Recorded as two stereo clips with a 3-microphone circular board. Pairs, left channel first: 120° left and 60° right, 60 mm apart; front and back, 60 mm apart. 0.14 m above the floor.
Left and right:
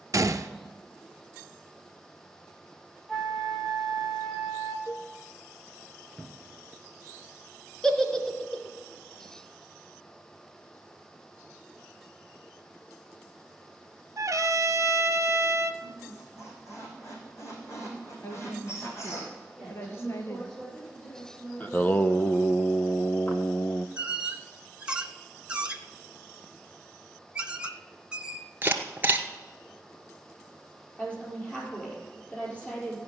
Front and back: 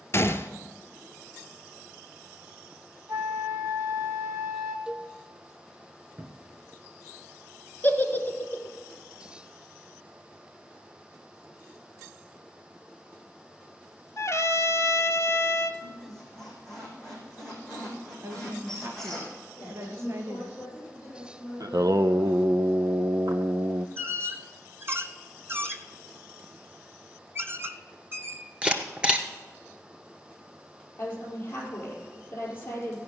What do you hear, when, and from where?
0.1 s a gunshot: 40° right, 0.7 m
3.1 s a flute: 155° right, 1.0 m
4.9 s a cowbell: 100° left, 0.8 m
6.2 s a cupboard door: 160° right, 1.0 m
7.8 s a giggle: 40° left, 1.4 m
14.2 s a trumpet: 35° right, 0.7 m
15.8 s a squeak: 80° left, 5 m
18.2 s a woman speaking: 150° left, 2.5 m
19.6 s a woman speaking: 50° left, 6.5 m
21.6 s singing: straight behind, 0.6 m
24.0 s a squeak: 135° right, 0.7 m
28.6 s a camera shutter: 115° right, 1.2 m
31.0 s a woman speaking: 50° left, 4 m